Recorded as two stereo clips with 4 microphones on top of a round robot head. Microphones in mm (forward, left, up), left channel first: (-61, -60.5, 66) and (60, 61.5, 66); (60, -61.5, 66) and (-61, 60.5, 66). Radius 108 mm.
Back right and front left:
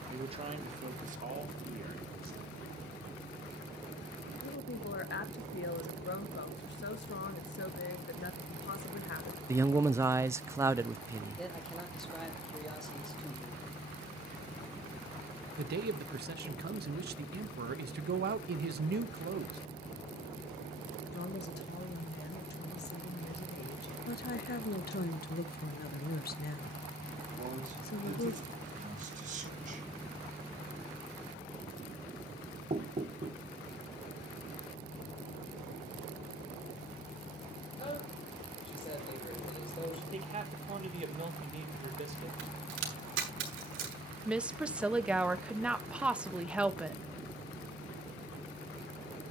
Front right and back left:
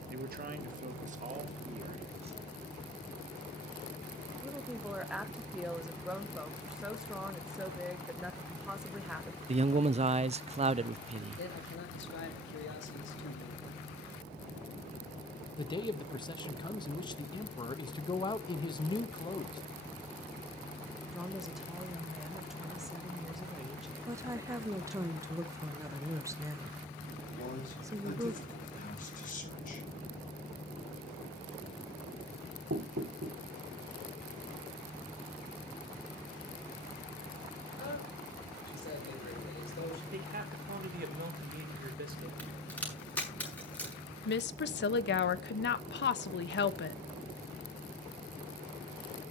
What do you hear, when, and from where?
0.1 s a man speaking: 105° left, 1.8 m; by 3.1 s 75° left, 5 m
4.4 s a woman speaking: 140° right, 1.7 m
9.5 s a man speaking: 110° left, 0.6 m
11.4 s a man speaking: 50° right, 2.0 m
15.6 s a man speaking: 20° left, 1.1 m
21.1 s a woman speaking: 140° right, 1.6 m
24.1 s a woman speaking: 155° right, 1.1 m
27.4 s a man speaking: straight ahead, 8.5 m
32.7 s knocking: 100° left, 1.4 m
37.8 s a man speaking: 75° right, 5.5 m
40.1 s a man speaking: 95° left, 3 m
42.4 s a crack: 35° left, 7 m
44.2 s a woman speaking: 40° right, 1.2 m